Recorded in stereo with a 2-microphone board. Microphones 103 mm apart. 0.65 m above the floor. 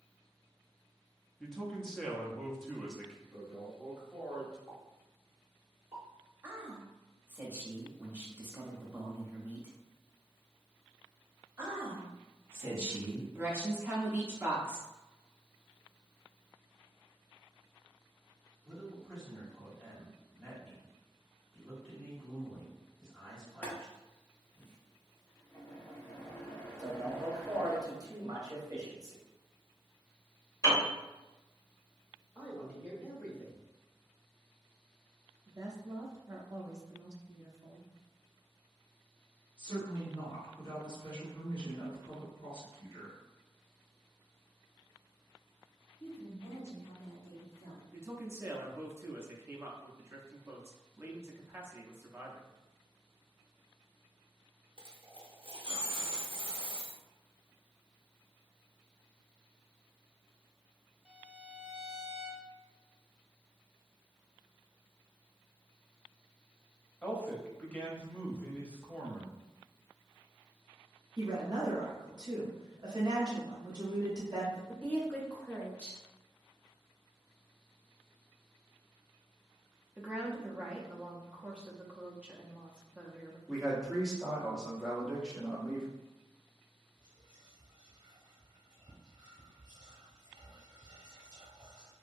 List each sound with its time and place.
1.4 s a man speaking: 5° left (ahead or behind), 0.6 m
3.3 s a man speaking: 10° right (ahead or behind), 1.8 m
4.7 s a pop: 20° right (ahead or behind), 1.0 m
6.4 s a man speaking: 20° right (ahead or behind), 0.7 m
11.6 s a man speaking: 25° right (ahead or behind), 1.4 m
13.3 s a woman speaking: 20° right (ahead or behind), 0.7 m
18.6 s a man speaking: 5° left (ahead or behind), 1.8 m
23.6 s boiling: 20° left (ahead or behind), 0.9 m
26.8 s a man speaking: 35° right (ahead or behind), 0.9 m
30.6 s a piano: 45° left (ahead or behind), 1.8 m
32.4 s a man speaking: 15° left (ahead or behind), 0.9 m
35.5 s a woman speaking: 35° right (ahead or behind), 0.6 m
39.6 s a woman speaking: 50° left (ahead or behind), 1.8 m
46.0 s a woman speaking: 30° left (ahead or behind), 1.1 m
47.9 s a man speaking: 25° right (ahead or behind), 0.5 m
54.8 s a dropped coin: 55° right (ahead or behind), 0.6 m
61.0 s a violin: 15° right (ahead or behind), 0.8 m
67.0 s a man speaking: 15° left (ahead or behind), 0.7 m
71.2 s a woman speaking: 40° right (ahead or behind), 0.7 m
74.7 s a woman speaking: 15° left (ahead or behind), 0.6 m
80.0 s a woman speaking: 10° right (ahead or behind), 0.7 m
83.5 s a man speaking: 5° right (ahead or behind), 1.0 m
87.0 s whispering: 40° right (ahead or behind), 0.8 m